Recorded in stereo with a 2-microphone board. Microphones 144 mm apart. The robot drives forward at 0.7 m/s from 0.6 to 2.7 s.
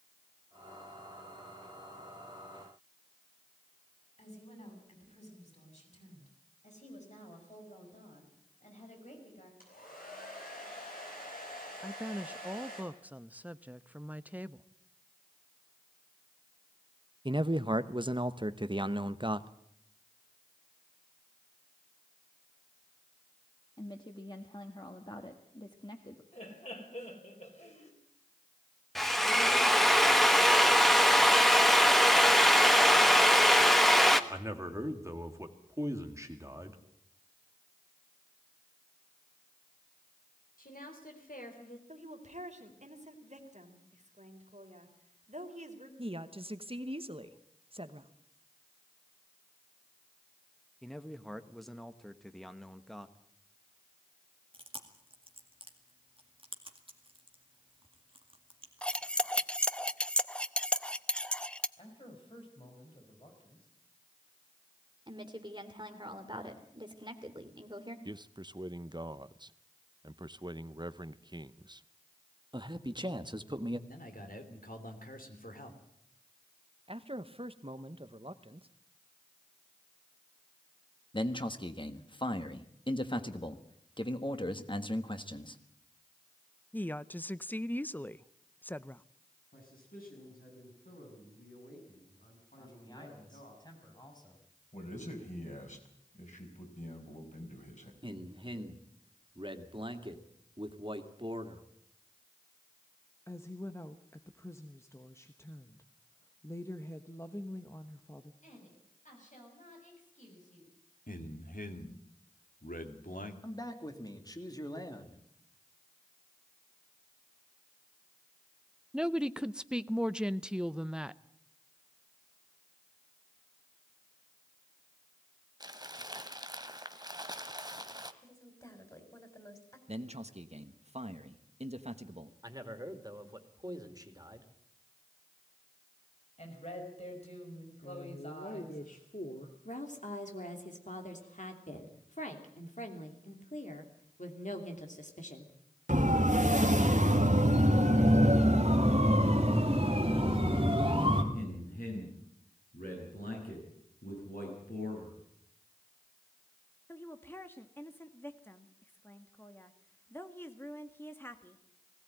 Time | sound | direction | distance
4.2 | a woman speaking | 50° left (ahead or behind) | 7.5 m
6.6 | a woman speaking | 55° left (ahead or behind) | 6.5 m
9.6 | a hair dryer | 80° left | 6.5 m
11.8 | a woman speaking | 10° right (ahead or behind) | 0.7 m
17.2 | a man speaking | 35° right (ahead or behind) | 0.8 m
23.8 | a woman speaking | 30° left (ahead or behind) | 1.4 m
26.3 | laughter | 50° left (ahead or behind) | 4.5 m
28.9 | a drill | centre (ahead or behind) | 1.2 m
34.3 | a man speaking | 20° right (ahead or behind) | 2.5 m
40.6 | a woman speaking | 80° left | 3.5 m
41.9 | a woman speaking | 55° right (ahead or behind) | 3.5 m
46.0 | a woman speaking | 40° right (ahead or behind) | 1.0 m
50.8 | a man speaking | centre (ahead or behind) | 1.2 m
54.5 | chewing | 40° right (ahead or behind) | 2 m
58.8 | cutlery clinking | 5° left (ahead or behind) | 0.6 m
61.8 | a man speaking | 40° left (ahead or behind) | 5.5 m
65.1 | a woman speaking | 30° right (ahead or behind) | 2.5 m
68.0 | a man speaking | 30° right (ahead or behind) | 0.7 m
72.5 | a man speaking | 35° right (ahead or behind) | 1.3 m
73.9 | a man speaking | 80° left | 3 m
76.9 | a man speaking | 40° right (ahead or behind) | 1.0 m
81.1 | a man speaking | 35° left (ahead or behind) | 1.5 m
86.7 | a woman speaking | 10° left (ahead or behind) | 0.6 m
89.5 | a man speaking | 80° left | 8 m
92.5 | a man speaking | 30° left (ahead or behind) | 6 m
94.7 | a man speaking | 60° left (ahead or behind) | 5 m
98.0 | a man speaking | 35° right (ahead or behind) | 2 m
103.3 | a woman speaking | 20° left (ahead or behind) | 1.1 m
108.4 | a woman speaking | 60° left (ahead or behind) | 7 m
111.1 | a man speaking | 75° left (ahead or behind) | 2.5 m
113.4 | a man speaking | 25° left (ahead or behind) | 2.5 m
118.9 | a woman speaking | 5° right (ahead or behind) | 0.6 m
125.6 | crumpling | 30° right (ahead or behind) | 1.1 m
128.2 | a woman speaking | 25° left (ahead or behind) | 3.5 m
129.9 | a man speaking | 50° right (ahead or behind) | 1.1 m
132.4 | a man speaking | 25° right (ahead or behind) | 2 m
136.4 | a woman speaking | 50° left (ahead or behind) | 6 m
137.8 | a man speaking | 65° left (ahead or behind) | 2.0 m
139.7 | a woman speaking | 60° left (ahead or behind) | 3 m
145.9 | a siren | 60° right (ahead or behind) | 2.5 m
151.3 | a man speaking | 85° left | 10 m
156.9 | a woman speaking | 15° left (ahead or behind) | 1.8 m